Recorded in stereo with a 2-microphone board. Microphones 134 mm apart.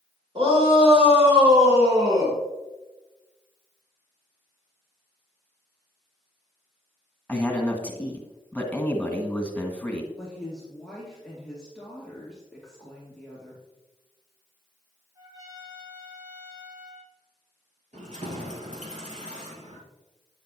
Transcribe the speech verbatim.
I had enough to eat, but anybody who has been free. But his wife and his daughters, exclaimed the other.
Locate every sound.
0.3 s a shout: 45° right (ahead or behind), 2.5 m; by 2.4 s 30° right (ahead or behind), 3 m
7.3 s a man speaking: 10° left (ahead or behind), 1.4 m
10.2 s a woman speaking: 5° left (ahead or behind), 2 m
15.2 s a trumpet: 35° right (ahead or behind), 4 m
17.9 s keys jangling: 60° right (ahead or behind), 2.5 m